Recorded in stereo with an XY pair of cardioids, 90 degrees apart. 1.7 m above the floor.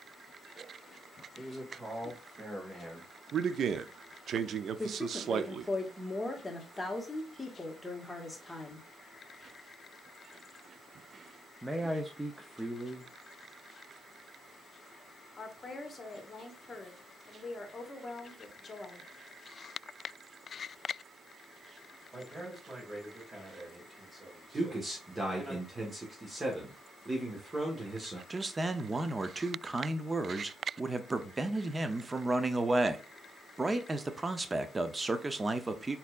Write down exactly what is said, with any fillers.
He's a tall, fair man. Read again, changing emphasis slightly. Employed more than a thousand people during harvest time. May I speak freely? Our prayers are at length heard, and we are overwhelmed with joy. My parents migrated to Canada in eighteen seventy-seven. Ducas died in ten sixty-seven, leaving the throne to his son. Just then, one or two kind words would have prevented him from running away. Bright as the prospect of circus life appeared,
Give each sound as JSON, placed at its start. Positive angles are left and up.
{"t": 1.4, "sound": "a man speaking", "azimuth_deg": -30, "distance_m": 3.0}
{"t": 3.3, "sound": "a man speaking", "azimuth_deg": -65, "distance_m": 0.5}
{"t": 4.8, "sound": "a woman speaking", "azimuth_deg": 10, "distance_m": 1.7}
{"t": 11.6, "sound": "a man speaking", "azimuth_deg": -10, "distance_m": 0.7}
{"t": 15.4, "sound": "a woman speaking", "azimuth_deg": 35, "distance_m": 1.4}
{"t": 22.1, "sound": "a man speaking", "azimuth_deg": -35, "distance_m": 2.5}
{"t": 24.5, "sound": "a man speaking", "azimuth_deg": -25, "distance_m": 1.6}
{"t": 28.3, "sound": "a man speaking", "azimuth_deg": -25, "distance_m": 0.7}